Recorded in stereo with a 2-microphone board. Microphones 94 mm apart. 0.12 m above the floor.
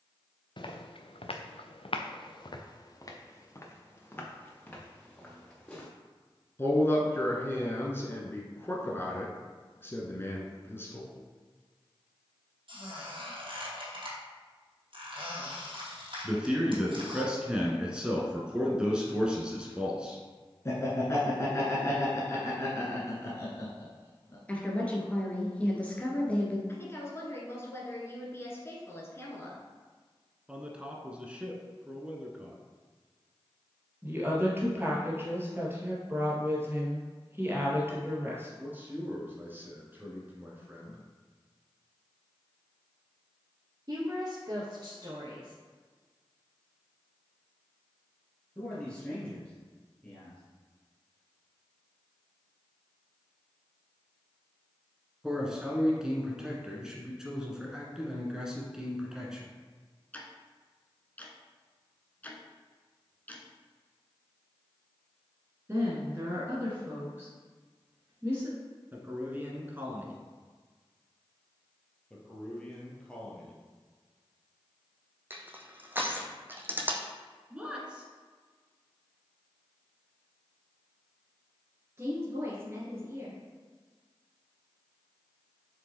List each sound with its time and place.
0.6 s footsteps: 55° left (ahead or behind), 1.1 m; by 5.9 s 10° left (ahead or behind), 3 m
6.6 s a man speaking: 25° left (ahead or behind), 1.1 m
12.7 s a squeak: 65° right (ahead or behind), 2.5 m
16.2 s a man speaking: 10° right (ahead or behind), 1.2 m
20.6 s laughter: 30° left (ahead or behind), 1.7 m
24.5 s a woman speaking: 15° left (ahead or behind), 1.8 m
26.7 s a woman speaking: 25° left (ahead or behind), 1.9 m
30.5 s a man speaking: 10° right (ahead or behind), 1.1 m
34.0 s a woman speaking: 25° right (ahead or behind), 2 m
38.6 s a man speaking: 20° right (ahead or behind), 1.8 m
43.9 s a woman speaking: 50° right (ahead or behind), 2.0 m
48.5 s a man speaking: 10° left (ahead or behind), 3 m
55.2 s a man speaking: 5° right (ahead or behind), 1.6 m
60.1 s ticking: 15° left (ahead or behind), 1.1 m
65.7 s a woman speaking: 25° right (ahead or behind), 1.8 m
68.9 s a man speaking: 20° right (ahead or behind), 1.3 m
72.1 s a man speaking: 10° left (ahead or behind), 2 m
75.3 s crushing: 20° right (ahead or behind), 1.0 m
77.5 s a woman speaking: 10° right (ahead or behind), 1.7 m
82.0 s a woman speaking: 30° right (ahead or behind), 1.9 m